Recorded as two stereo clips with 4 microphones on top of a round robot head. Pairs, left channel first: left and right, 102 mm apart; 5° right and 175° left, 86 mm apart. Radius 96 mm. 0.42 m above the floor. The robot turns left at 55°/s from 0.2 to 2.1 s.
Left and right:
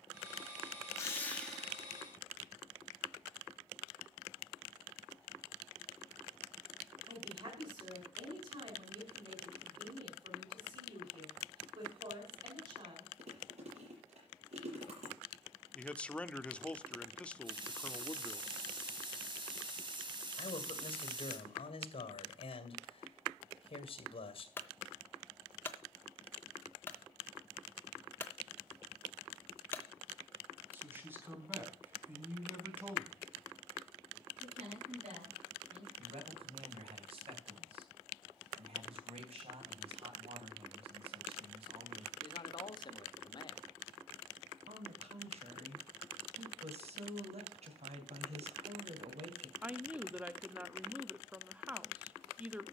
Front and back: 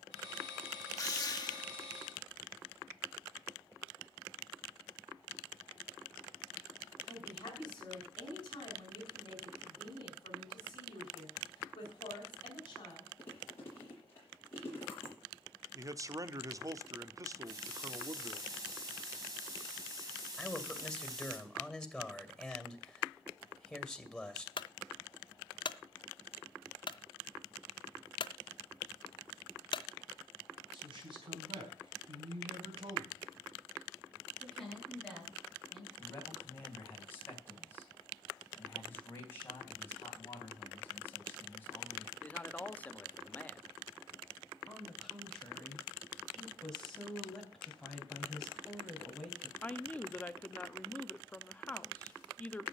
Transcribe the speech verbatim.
I'd be happy, sir, at any time when you can make it convenient for me to see you here, with Horace and the child. He had surrendered his holster and pistols to Colonel Woodville. I will put Mister Durham on his guard, and here she blushed. So she's come back, and you never told me. Lieutenant and Beth. The rebel commander had expected us, and had his grape shot and his hot water hose and such things already. He's not at all similar to the man. On the contrary, he was so electrified by his horrid awakening. I knew that I could not remove it from the house, either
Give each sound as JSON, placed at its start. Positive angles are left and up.
{"t": 0.9, "sound": "a drill", "azimuth_deg": 40, "distance_m": 2.0}
{"t": 7.1, "sound": "a woman speaking", "azimuth_deg": -50, "distance_m": 7.0}
{"t": 13.2, "sound": "chewing", "azimuth_deg": -75, "distance_m": 7.0}
{"t": 15.8, "sound": "a man speaking", "azimuth_deg": 165, "distance_m": 1.0}
{"t": 17.4, "sound": "a running tap", "azimuth_deg": -130, "distance_m": 3.5}
{"t": 20.4, "sound": "a man speaking", "azimuth_deg": 85, "distance_m": 2.0}
{"t": 24.6, "sound": "a clunk", "azimuth_deg": 20, "distance_m": 0.9}
{"t": 30.7, "sound": "a man speaking", "azimuth_deg": -160, "distance_m": 5.0}
{"t": 34.4, "sound": "a woman speaking", "azimuth_deg": -90, "distance_m": 8.5}
{"t": 36.0, "sound": "a man speaking", "azimuth_deg": -70, "distance_m": 4.5}
{"t": 42.2, "sound": "a man speaking", "azimuth_deg": 65, "distance_m": 1.4}
{"t": 44.7, "sound": "a woman speaking", "azimuth_deg": -90, "distance_m": 3.0}
{"t": 49.6, "sound": "a woman speaking", "azimuth_deg": -40, "distance_m": 0.8}